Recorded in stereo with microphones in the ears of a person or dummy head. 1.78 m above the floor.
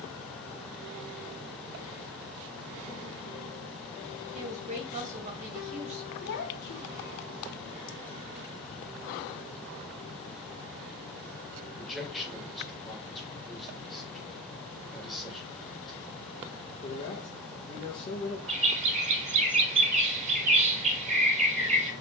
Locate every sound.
4.3 s a woman speaking: 35° right (ahead or behind), 2.5 m
6.2 s a child speaking: 55° left (ahead or behind), 1.3 m
11.8 s a man speaking: centre (ahead or behind), 2.5 m
16.8 s a man speaking: 30° left (ahead or behind), 1.9 m
18.5 s a bird: 40° right (ahead or behind), 3 m